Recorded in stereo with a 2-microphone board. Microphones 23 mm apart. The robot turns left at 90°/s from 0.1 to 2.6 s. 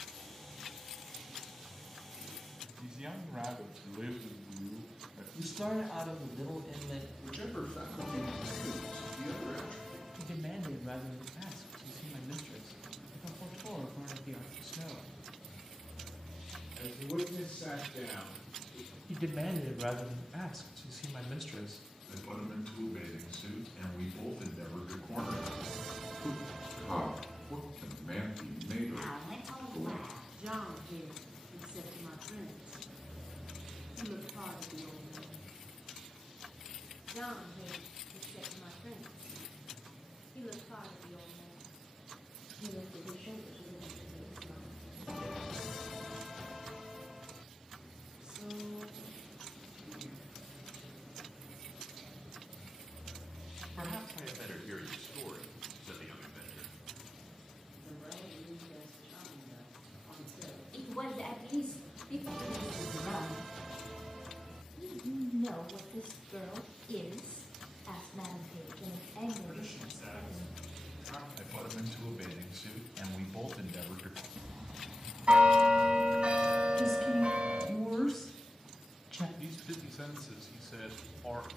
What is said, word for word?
These young rabbits live in blue. We started out of the little inlet. Whichever faculty you choose, the other atrophy. He demanded rather than ask to see my mistress, if I foretold of one of the arctic snow. As the witness sat down, he demanded rather than ask to see my mistress. They put him into a bathing suit, and we both endeavored to corner him. Ah, what can a man be made of? Now, let's all laugh. John here, except my friends. He looked hard at the old man. John here, except my friends. He looked hard at the old man. He looked at his shoulders and looked at his mouth. So, perhaps I had better hear your story, said the young inventor. The way you just found on the It was at least fifty meters around. Do you know what this girl is? Asked Madame Page in an angry voice. I put him into a bathing suit, and we both endeavored to. This came worse. These fifty sentences, he said, are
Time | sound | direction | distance
2.8 | a man speaking | 30° right (ahead or behind) | 1.1 m
5.3 | a woman speaking | centre (ahead or behind) | 1.7 m
7.2 | a man speaking | 65° left (ahead or behind) | 3.5 m
10.2 | a woman speaking | 20° left (ahead or behind) | 1.2 m
16.8 | a man speaking | 45° left (ahead or behind) | 4 m
19.1 | a woman speaking | 15° left (ahead or behind) | 1.2 m
22.1 | a man speaking | 50° left (ahead or behind) | 2.5 m
26.2 | a man speaking | 35° left (ahead or behind) | 2.5 m
28.9 | a man speaking | 5° right (ahead or behind) | 2 m
30.4 | a woman speaking | 45° right (ahead or behind) | 2.5 m
37.1 | a woman speaking | 60° left (ahead or behind) | 2.5 m
42.6 | a woman speaking | 60° left (ahead or behind) | 3.5 m
48.2 | a woman speaking | 35° right (ahead or behind) | 2 m
53.8 | a man speaking | 25° left (ahead or behind) | 1.4 m
57.8 | a woman speaking | 55° left (ahead or behind) | 4.5 m
60.7 | a woman speaking | 45° left (ahead or behind) | 1.8 m
64.8 | a woman speaking | 55° left (ahead or behind) | 1.8 m
69.5 | a man speaking | 15° left (ahead or behind) | 2.5 m
71.4 | a man speaking | 10° right (ahead or behind) | 1.1 m
74.4 | a bell | 50° right (ahead or behind) | 1.0 m
76.8 | a woman speaking | 10° left (ahead or behind) | 1.3 m
79.4 | a man speaking | 15° left (ahead or behind) | 0.9 m